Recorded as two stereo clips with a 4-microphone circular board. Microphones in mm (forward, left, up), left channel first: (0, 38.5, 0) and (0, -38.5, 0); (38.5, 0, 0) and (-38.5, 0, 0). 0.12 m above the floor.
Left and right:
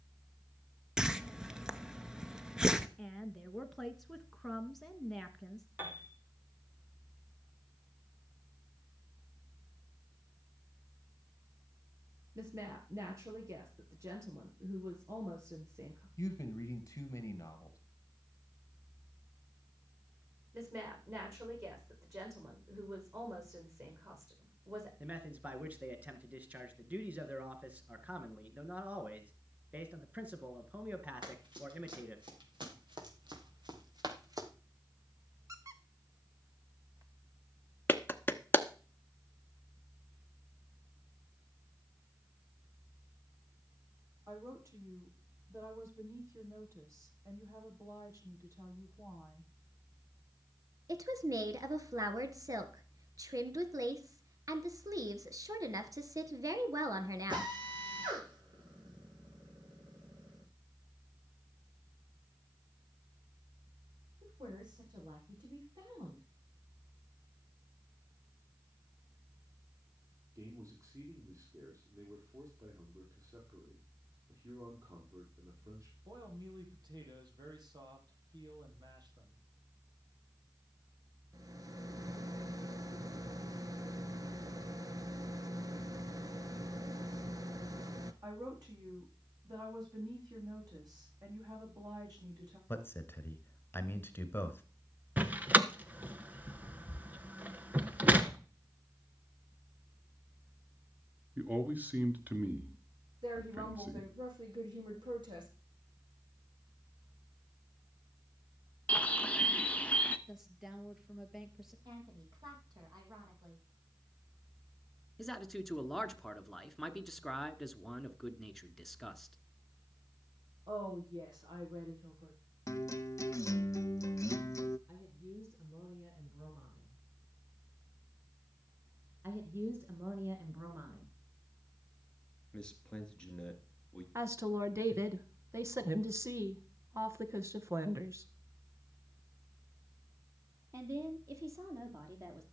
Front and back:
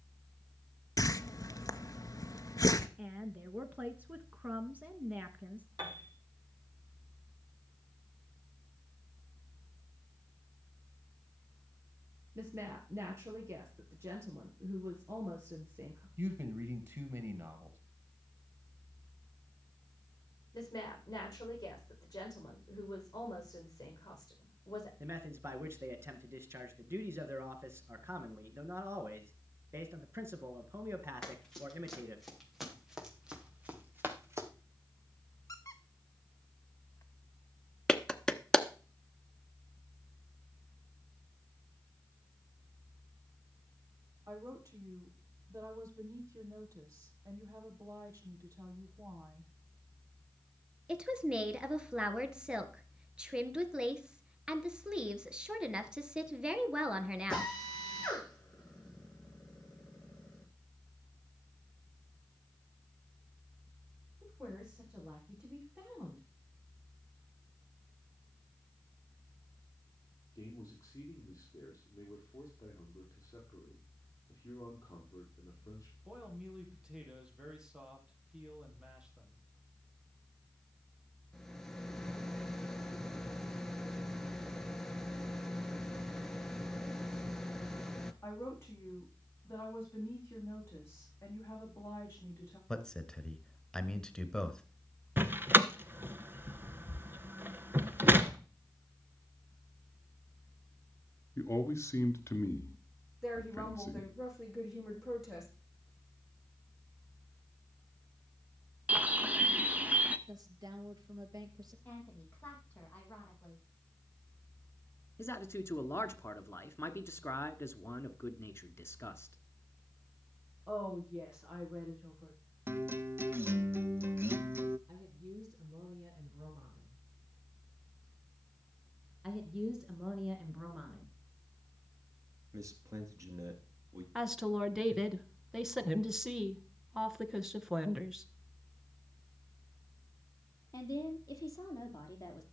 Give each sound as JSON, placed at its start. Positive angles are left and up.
{"t": 1.0, "sound": "a whoosh", "azimuth_deg": -10, "distance_m": 0.7}
{"t": 3.0, "sound": "a woman speaking", "azimuth_deg": 175, "distance_m": 1.1}
{"t": 5.8, "sound": "a piano", "azimuth_deg": -155, "distance_m": 4.5}
{"t": 12.3, "sound": "a woman speaking", "azimuth_deg": -130, "distance_m": 2.5}
{"t": 16.2, "sound": "a man speaking", "azimuth_deg": 130, "distance_m": 2.5}
{"t": 20.5, "sound": "a woman speaking", "azimuth_deg": -40, "distance_m": 7.5}
{"t": 25.0, "sound": "a man speaking", "azimuth_deg": -150, "distance_m": 1.9}
{"t": 31.2, "sound": "running footsteps", "azimuth_deg": -80, "distance_m": 5.0}
{"t": 35.5, "sound": "a squeak", "azimuth_deg": -45, "distance_m": 1.6}
{"t": 37.9, "sound": "a clap", "azimuth_deg": 75, "distance_m": 0.9}
{"t": 44.3, "sound": "a woman speaking", "azimuth_deg": -140, "distance_m": 4.0}
{"t": 50.9, "sound": "a woman speaking", "azimuth_deg": -105, "distance_m": 1.6}
{"t": 57.3, "sound": "a drill", "azimuth_deg": -80, "distance_m": 7.0}
{"t": 64.2, "sound": "a woman speaking", "azimuth_deg": -95, "distance_m": 5.5}
{"t": 70.3, "sound": "a man speaking", "azimuth_deg": -45, "distance_m": 4.0}
{"t": 76.0, "sound": "a man speaking", "azimuth_deg": -100, "distance_m": 4.5}
{"t": 81.3, "sound": "a rattle", "azimuth_deg": -80, "distance_m": 1.0}
{"t": 88.2, "sound": "a woman speaking", "azimuth_deg": -60, "distance_m": 7.5}
{"t": 92.7, "sound": "a man speaking", "azimuth_deg": 75, "distance_m": 1.5}
{"t": 95.2, "sound": "a door slam", "azimuth_deg": -140, "distance_m": 1.0}
{"t": 101.4, "sound": "a man speaking", "azimuth_deg": -35, "distance_m": 1.8}
{"t": 103.2, "sound": "a woman speaking", "azimuth_deg": -95, "distance_m": 6.0}
{"t": 108.9, "sound": "a bird", "azimuth_deg": 140, "distance_m": 0.8}
{"t": 110.3, "sound": "a woman speaking", "azimuth_deg": -175, "distance_m": 3.0}
{"t": 111.8, "sound": "a woman speaking", "azimuth_deg": -65, "distance_m": 5.5}
{"t": 115.2, "sound": "a man speaking", "azimuth_deg": 5, "distance_m": 1.2}
{"t": 120.7, "sound": "a woman speaking", "azimuth_deg": -105, "distance_m": 4.5}
{"t": 122.7, "sound": "a guitar", "azimuth_deg": 130, "distance_m": 0.5}
{"t": 124.9, "sound": "a woman speaking", "azimuth_deg": -155, "distance_m": 5.5}
{"t": 129.2, "sound": "a woman speaking", "azimuth_deg": -110, "distance_m": 1.9}
{"t": 132.5, "sound": "a man speaking", "azimuth_deg": 165, "distance_m": 2.0}
{"t": 134.2, "sound": "a woman speaking", "azimuth_deg": -100, "distance_m": 1.3}
{"t": 140.7, "sound": "a woman speaking", "azimuth_deg": -45, "distance_m": 3.0}